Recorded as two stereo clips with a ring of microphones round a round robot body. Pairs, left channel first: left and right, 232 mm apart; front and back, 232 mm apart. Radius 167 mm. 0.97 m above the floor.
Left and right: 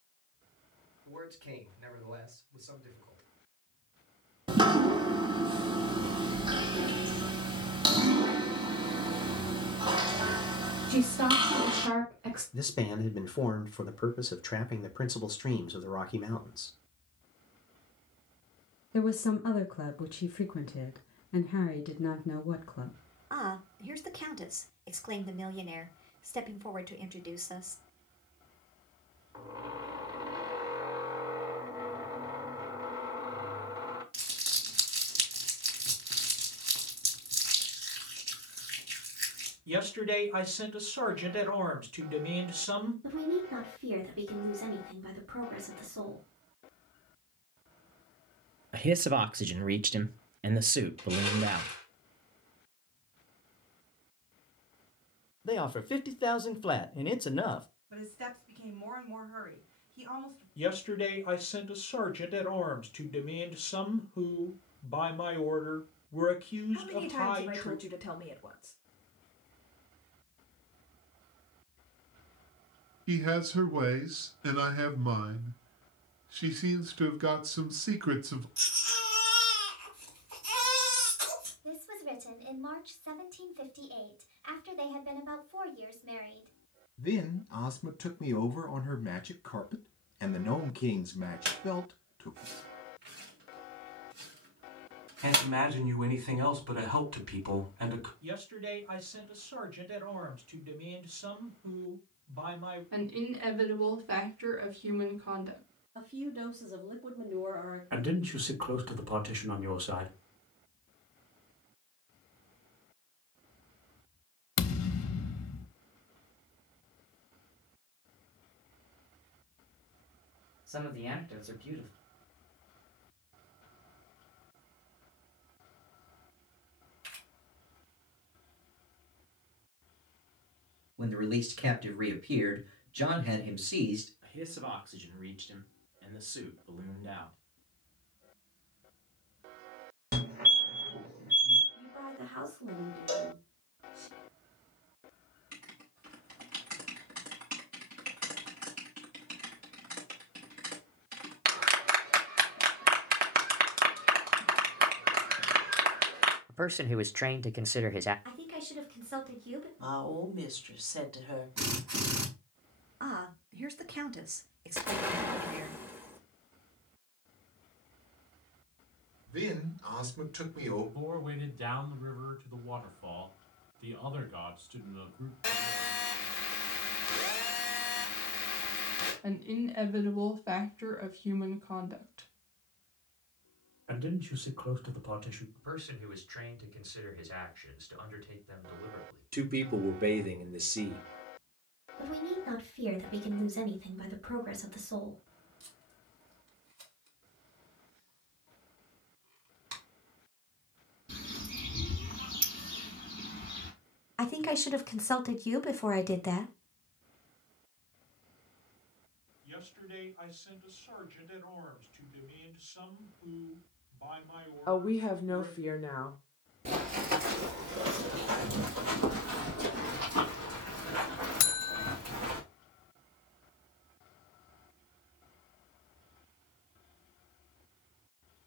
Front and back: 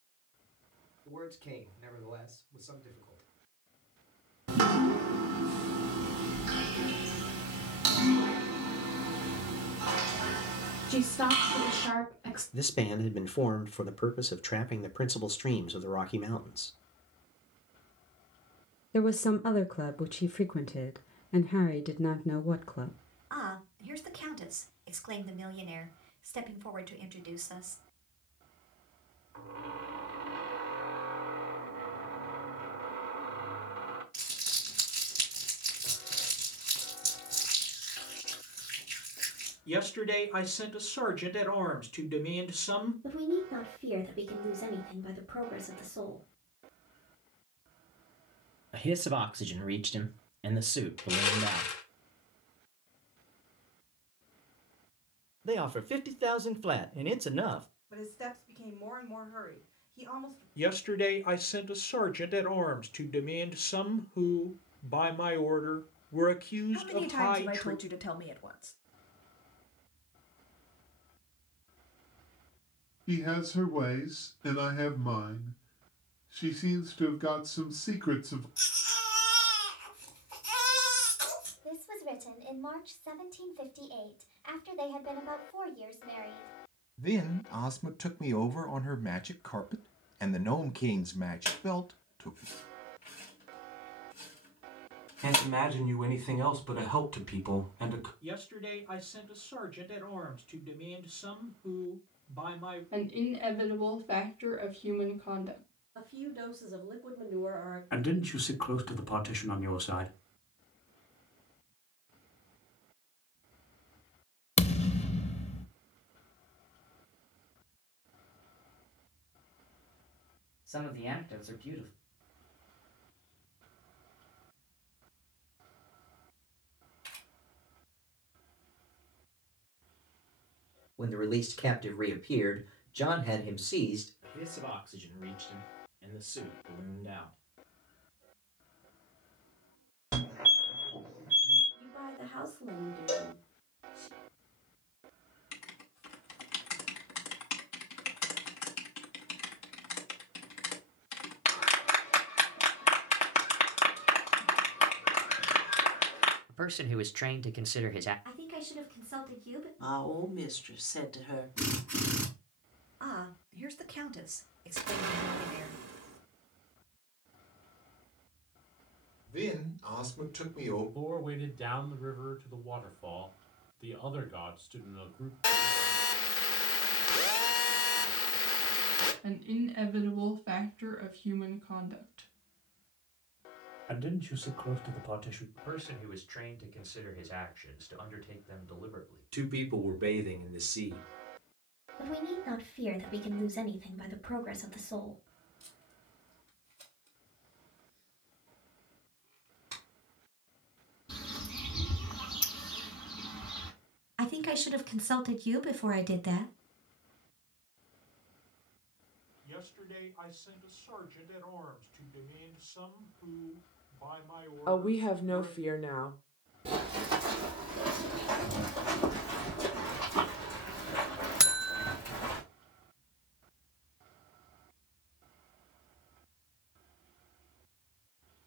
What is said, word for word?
The words came, nevertheless, with some difficulty. She stopped with a sharp ex- This band had been formed for the purpose of trapping the principal streams of the Rocky Mountains. There was some other club which he frequented, and Harry did not know what club. Ah, here's the Countess, exclaimed the millionaire, stepping forward to introduce us. Yesterday I sent a sergeant at arms to demand some... But we need not fear that we can lose anything by the progress of the soul. A hiss of oxygen reached him, and the suit ballooned out. They offer fifty thousand flat, and it's enough. But his steps became more and more hurried. He almost... Yesterday I sent a sergeant at arms to demand some who, by my order, were accused of high... How many times have I told you to tell me at once? He has her ways, and I have mine. She seems to have got some secrets of... This was written in March seventeen fifty-eight, after they had been about four years married. Then Ozma took me over on her magic carpet, and the Gnome King's magic belt took me. Can't imagine you anything else but a help to people, and a... Yesterday I sent a sergeant at arms to demand some who... By my... An inevitable factor of human conduct. A few doses of liquid manure are... And didn't you sit close to the partition on your side? Some of the anecdotes are beautiful. When the released captive reappeared, John had him seized. A hiss of oxygen reached him, and the suit ballooned out. You buy the house loan, did you? A person who is trained to consider his act. I think I should have consulted you, but... Our old mistress said to her... Ah, here's the Countess, explained the millionaire. Then Ozma took me over. Thor waded down the river to the waterfall. The other gods stood in a group. An inevitable factor of human conduct. And didn't you sit close to the partition? A person who is trained to consider his actions, to undertake them deliberately. Two people were bathing in the sea. But we need not fear that we can lose anything by the progress of the soul. I think I should have consulted you before I did that. Yesterday I sent a sergeant at arms to demand some who, by my order... Oh, we have no fear now.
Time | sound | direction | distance
1.1 | a man speaking | 75° right | 4.5 m
4.5 | dripping | 160° right | 1.1 m
10.9 | a woman speaking | 85° right | 2 m
12.5 | a man speaking | 35° left | 0.7 m
18.9 | a woman speaking | 60° left | 0.5 m
23.3 | a woman speaking | 165° right | 1.3 m
29.3 | a squeak | 165° right | 1.2 m
34.1 | crumpling | 120° right | 2 m
39.7 | a man speaking | 55° right | 2.5 m
43.0 | a woman speaking | 100° right | 2 m
48.7 | a man speaking | 130° right | 0.5 m
51.0 | crushing | 15° right | 0.5 m
55.5 | a man speaking | 140° left | 0.6 m
57.9 | a woman speaking | 80° right | 3 m
60.6 | a man speaking | 30° left | 0.7 m
66.7 | a woman speaking | 40° left | 1.0 m
73.1 | a man speaking | 70° right | 0.5 m
78.6 | a baby crying | 65° right | 2.5 m
81.6 | a woman speaking | 90° right | 4.5 m
87.0 | a man speaking | 75° left | 0.7 m
91.5 | a squeak | 60° right | 0.8 m
95.2 | a man speaking | 70° right | 4.5 m
98.2 | a man speaking | 90° right | 2.5 m
102.9 | a woman speaking | 95° right | 2.5 m
106.0 | a woman speaking | 135° right | 1.4 m
107.9 | a man speaking | 55° right | 2.0 m
114.6 | a thud | 65° left | 0.6 m
120.7 | a man speaking | 60° right | 2.0 m
127.0 | a camera shutter | 85° right | 3 m
131.0 | a man speaking | 80° right | 2.5 m
134.2 | a man speaking | 120° right | 1.8 m
140.1 | a fire alarm | 85° right | 2 m
141.8 | a woman speaking | 105° right | 3 m
143.1 | a cowbell | 55° right | 0.9 m
145.5 | writing | 25° right | 0.6 m
151.4 | a clap | 55° right | 0.6 m
156.5 | a man speaking | 170° right | 0.6 m
158.2 | a woman speaking | 130° right | 1.7 m
159.8 | a woman speaking | 40° right | 1.4 m
161.6 | a drill | 70° right | 4 m
163.0 | a woman speaking | 135° right | 1.2 m
164.8 | an explosion | 175° right | 1.1 m
169.3 | a man speaking | 110° right | 2.5 m
170.9 | a man speaking | 90° right | 2.5 m
175.4 | a phone buzzing | 30° left | 0.8 m
179.2 | a woman speaking | 165° right | 1.7 m
183.9 | a man speaking | 85° right | 4 m
185.6 | a man speaking | 85° right | 4.5 m
189.3 | a man speaking | 145° right | 1.4 m
192.0 | a woman speaking | 65° right | 4 m
195.6 | tape being pulled | 100° right | 2.5 m
201.1 | a bird | 65° right | 4.5 m
204.2 | a woman speaking | 165° left | 1.1 m
209.4 | a man speaking | 90° right | 4.5 m
214.7 | a woman speaking | 40° left | 0.8 m
216.7 | running footsteps | 125° right | 1.1 m
221.4 | a buzzer | 90° left | 0.5 m